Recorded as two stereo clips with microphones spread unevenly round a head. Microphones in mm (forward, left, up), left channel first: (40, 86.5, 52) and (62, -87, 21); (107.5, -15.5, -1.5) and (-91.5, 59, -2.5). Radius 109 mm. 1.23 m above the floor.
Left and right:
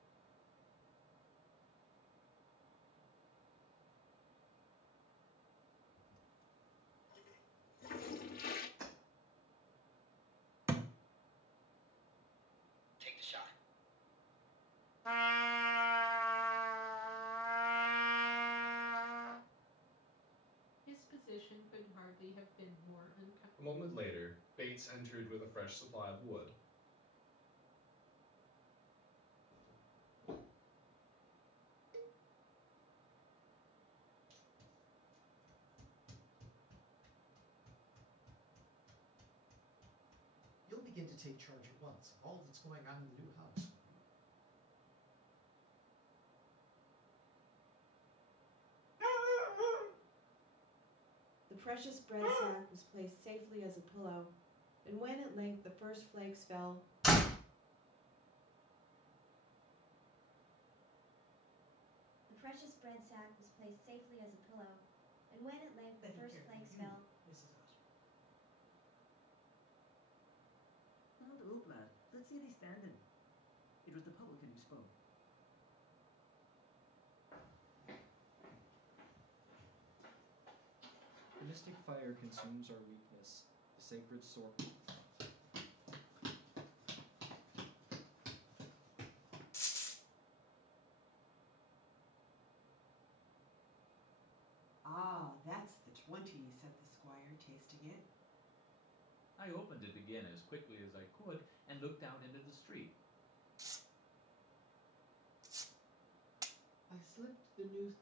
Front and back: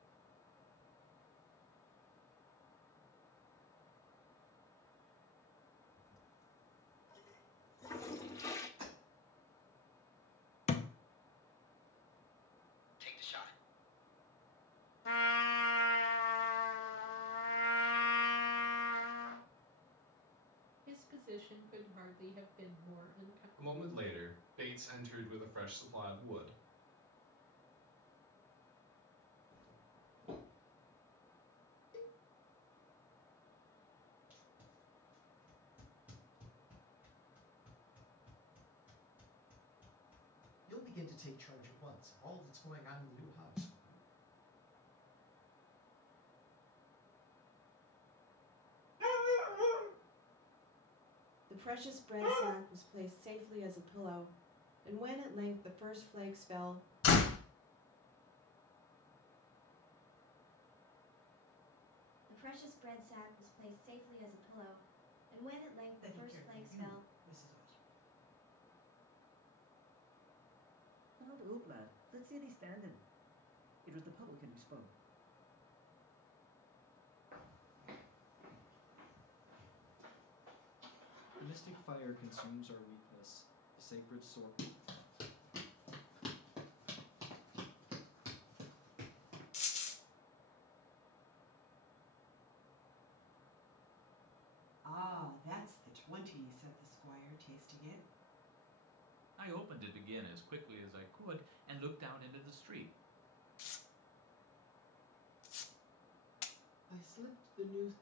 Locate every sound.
6.0 s a toilet flushing: 55° left, 0.5 m
8.8 s breaking glass: 140° right, 3 m
10.7 s a thud: 5° right, 0.5 m
13.0 s a man speaking: 30° right, 0.8 m
15.1 s a trumpet: 10° left, 0.9 m
20.9 s a woman speaking: 110° left, 1.3 m
23.6 s a man speaking: 175° right, 2 m
29.5 s a doorbell: 135° right, 3.5 m
31.9 s a cowbell: 90° right, 0.8 m
34.3 s tape being pulled: 120° right, 2 m
40.7 s a man speaking: 105° right, 2.5 m
43.6 s a snare drum: 115° right, 0.5 m
49.0 s a dog barking: 135° right, 3 m
51.5 s a woman speaking: 135° right, 1.1 m
57.0 s a door slam: 5° left, 1.0 m
62.3 s a woman speaking: 145° right, 2.5 m
66.0 s a woman speaking: 150° right, 2.5 m
71.2 s a man speaking: 105° left, 0.7 m
77.3 s footsteps: 150° left, 1.4 m; by 82.4 s 135° right, 4 m
81.4 s a man speaking: 55° right, 0.9 m
84.6 s running footsteps: 70° right, 2 m; by 89.4 s 150° right, 3 m
89.5 s a dropped coin: 30° left, 0.8 m
94.8 s a woman speaking: 155° right, 3.5 m
99.4 s a man speaking: 170° left, 0.7 m
103.6 s tearing paper: 20° right, 0.5 m
106.9 s a woman speaking: 140° right, 3 m